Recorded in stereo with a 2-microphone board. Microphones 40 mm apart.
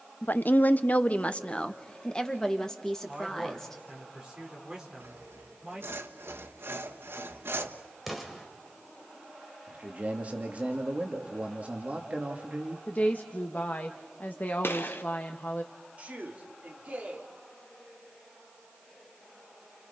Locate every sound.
0.2 s a woman speaking: 50° left (ahead or behind), 0.7 m; by 3.8 s 10° left (ahead or behind), 2.5 m
3.1 s a man speaking: 15° right (ahead or behind), 4.5 m
5.0 s sawing: 80° right, 1.3 m
8.1 s an explosion: centre (ahead or behind), 3 m
9.7 s a man speaking: 35° right (ahead or behind), 2 m
12.9 s a woman speaking: 45° left (ahead or behind), 1.2 m
14.6 s a gunshot: 65° left (ahead or behind), 1.2 m
16.0 s a man speaking: 30° right (ahead or behind), 3.5 m